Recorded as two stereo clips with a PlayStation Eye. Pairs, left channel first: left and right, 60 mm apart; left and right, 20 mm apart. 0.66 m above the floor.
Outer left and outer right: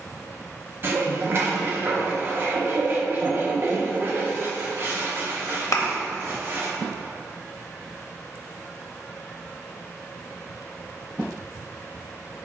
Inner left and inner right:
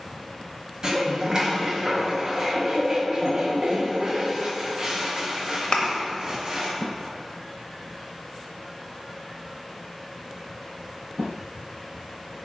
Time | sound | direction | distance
0.8 | dishes clattering | 40° right (ahead or behind) | 0.8 m
5.7 | a thud | 65° left (ahead or behind) | 0.7 m